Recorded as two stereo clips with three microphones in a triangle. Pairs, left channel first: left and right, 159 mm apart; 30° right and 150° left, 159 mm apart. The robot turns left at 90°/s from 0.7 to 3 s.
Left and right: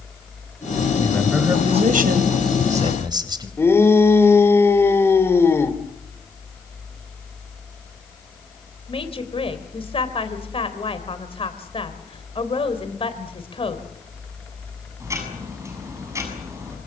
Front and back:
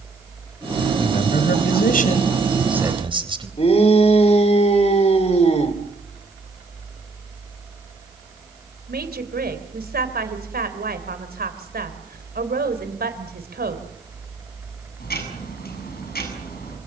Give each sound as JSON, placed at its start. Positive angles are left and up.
{"t": 1.0, "sound": "a man speaking", "azimuth_deg": 30, "distance_m": 3.5}
{"t": 3.6, "sound": "a shout", "azimuth_deg": 15, "distance_m": 3.0}
{"t": 8.9, "sound": "a woman speaking", "azimuth_deg": 145, "distance_m": 3.0}
{"t": 15.0, "sound": "ticking", "azimuth_deg": -20, "distance_m": 7.5}